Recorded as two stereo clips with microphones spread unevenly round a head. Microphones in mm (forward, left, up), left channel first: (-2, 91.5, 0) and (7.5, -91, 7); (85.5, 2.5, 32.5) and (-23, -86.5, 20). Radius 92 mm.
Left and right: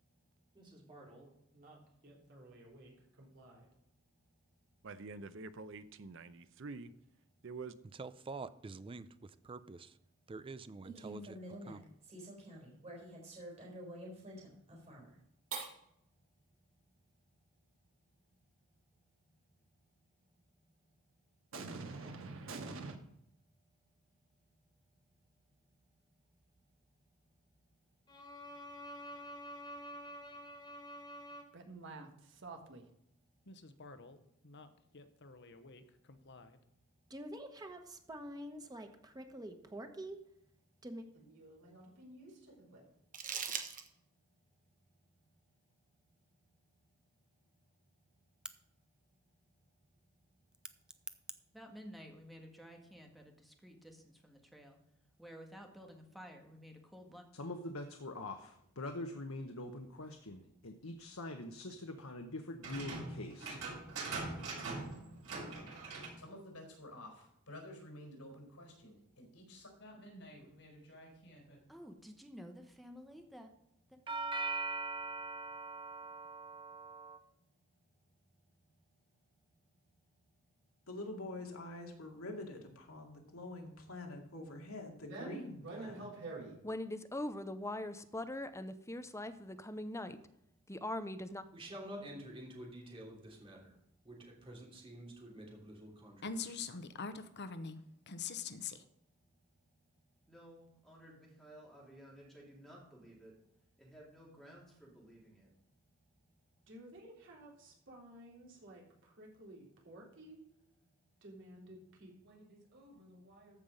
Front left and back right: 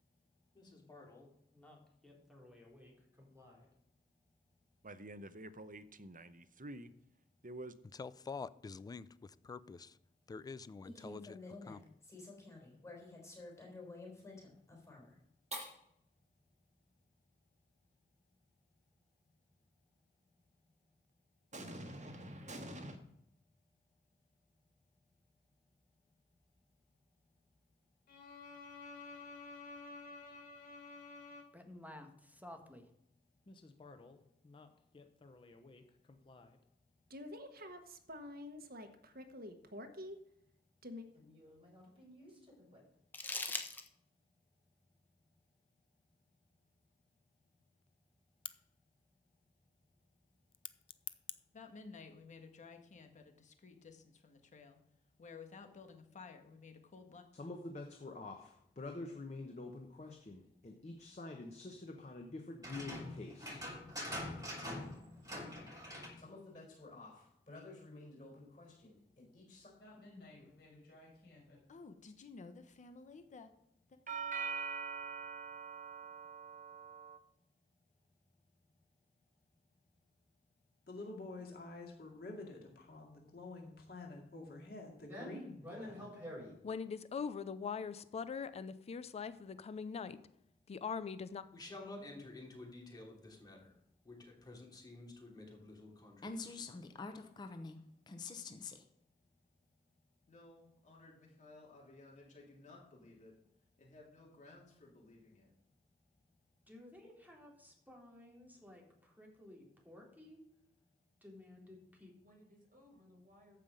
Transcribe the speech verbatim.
Missus Bartle, not yet thoroughly awake, complied. By the end of April eighteen ninety-three, there was... Until thought is linked with purpose, there is no intelligent... He came from Middle Neck, Cecil County, where he had served under William Flintham, a farmer. Benton laughed softly. Missus Bartle, not yet thoroughly awake, complied. Do they have spines like Prickly Porky? The mule may not have been used to the whip. About midnight, we made a dry camp at a discreet distance from the trail, where, without building a fire, we made a cold lunch. Some of the bets were off, but others remained an open question, and each side insisted upon a different view of the case. Some of the bets were off, but others remained an open question, and each side... About midnight, we made a dry camp at... Oh, did you know the family that... that... The little boy's eyes were riveted upon the glowing planet overhead. The Nanny, green... run and help Harry. When it is over, the wires splutter and the fierce life of the coming night. The army does not... We shall not enter into a detail of this matter, which at present seems to admit of little controversy. Answers on the art of governing. Consistency. No, honored Mikhail Avianich, I do not believe it, and have no grounds for believing it. Do they have spines like Prickly Porky? Demanded Pete. When it is over, the wire...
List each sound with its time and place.
0.5 s a man speaking: 20° right, 3.5 m; by 3.8 s 75° right, 4.5 m
4.8 s a man speaking: 115° right, 0.8 m
7.8 s a man speaking: 25° right, 0.5 m
10.8 s a woman speaking: 30° right, 4 m
15.5 s breaking glass: 100° right, 6 m
21.5 s an explosion: 105° right, 1.3 m
28.1 s a violin: 25° left, 2 m
31.5 s a man speaking: 60° right, 1.7 m
33.5 s a man speaking: 100° left, 1.0 m
37.1 s a woman speaking: 160° right, 1.0 m
41.1 s a woman speaking: 90° right, 7 m
43.1 s crumpling: 40° right, 1.3 m
48.5 s a crack: straight ahead, 0.6 m
51.5 s a woman speaking: 5° left, 1.6 m
57.3 s a man speaking: 95° left, 1.0 m
62.6 s a rattle: 75° right, 7.5 m
66.2 s a man speaking: 90° left, 4.5 m
69.8 s a woman speaking: 60° left, 5.5 m
71.7 s a woman speaking: 5° left, 1.0 m
74.1 s a doorbell: 150° right, 0.7 m
80.9 s a woman speaking: 80° left, 2 m
85.1 s a man speaking: 70° right, 6.5 m
86.6 s a woman speaking: 30° left, 0.6 m
91.5 s a man speaking: 25° right, 3 m
96.2 s a woman speaking: 105° left, 0.8 m
100.3 s a man speaking: 5° left, 3.5 m
106.7 s a woman speaking: 65° right, 3.5 m
112.2 s a woman speaking: 115° right, 5.5 m